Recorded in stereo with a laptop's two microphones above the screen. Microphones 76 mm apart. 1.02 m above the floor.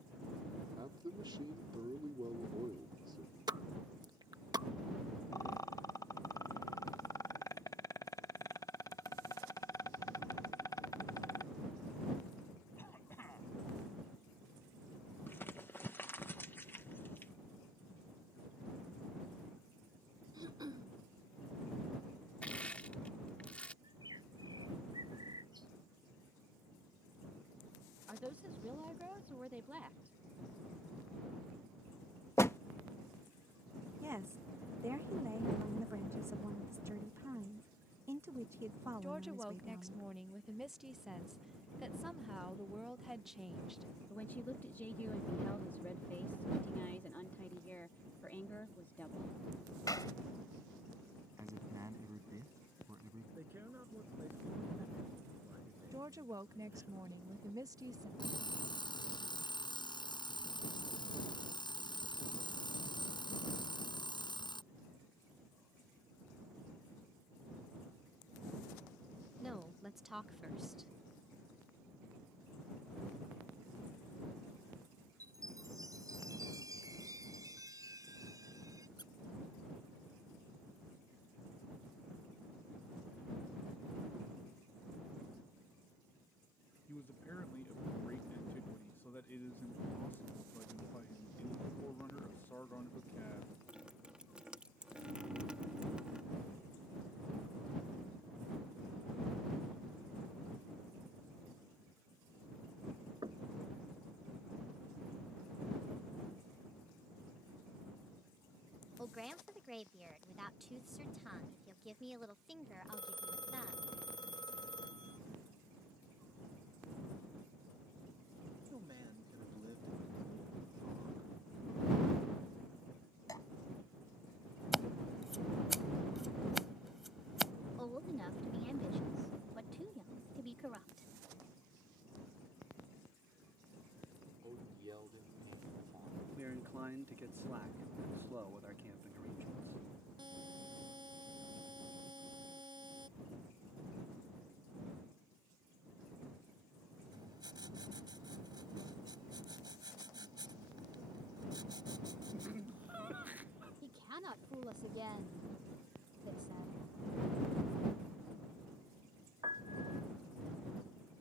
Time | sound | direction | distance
0.8 | a man speaking | 75° right (ahead or behind) | ?
3.5 | a pop | 65° right (ahead or behind) | ?
5.3 | a rattle | 50° left (ahead or behind) | ?
12.8 | a cough | 30° left (ahead or behind) | ?
15.3 | crumpling | 30° left (ahead or behind) | ?
20.3 | throat clearing | 65° right (ahead or behind) | ?
22.4 | crushing | 15° left (ahead or behind) | ?
23.8 | a bird | 70° right (ahead or behind) | ?
28.1 | a woman speaking | 20° right (ahead or behind) | ?
32.4 | a door slam | 35° left (ahead or behind) | ?
34.0 | a woman speaking | 35° right (ahead or behind) | ?
39.0 | a woman speaking | 5° right (ahead or behind) | ?
44.1 | a woman speaking | 25° left (ahead or behind) | ?
49.9 | a clap | 50° left (ahead or behind) | ?
51.4 | a man speaking | 40° right (ahead or behind) | ?
53.4 | a man speaking | 30° right (ahead or behind) | ?
55.9 | a woman speaking | 50° right (ahead or behind) | ?
58.2 | an alarm clock | 80° left | ?
69.4 | a woman speaking | 5° right (ahead or behind) | ?
75.2 | a chime | 50° right (ahead or behind) | ?
79.0 | a squeak | 75° left (ahead or behind) | ?
86.9 | a man speaking | 25° left (ahead or behind) | ?
93.7 | dripping | 10° right (ahead or behind) | ?
103.2 | knocking | 80° right | ?
109.0 | a woman speaking | centre (ahead or behind) | ?
112.9 | a phone ringing | 70° left (ahead or behind) | ?
118.7 | a man speaking | 65° right (ahead or behind) | ?
123.3 | dripping | 55° left (ahead or behind) | ?
124.7 | scissors | centre (ahead or behind) | ?
127.8 | a woman speaking | centre (ahead or behind) | ?
134.4 | a man speaking | 75° right (ahead or behind) | ?
136.4 | a man speaking | 30° right (ahead or behind) | ?
140.2 | a buzzer | 80° right | ?
147.1 | writing | 70° right (ahead or behind) | ?
152.3 | laughter | 20° right (ahead or behind) | ?
153.8 | a woman speaking | 65° right (ahead or behind) | ?
159.4 | a piano | 70° right (ahead or behind) | ?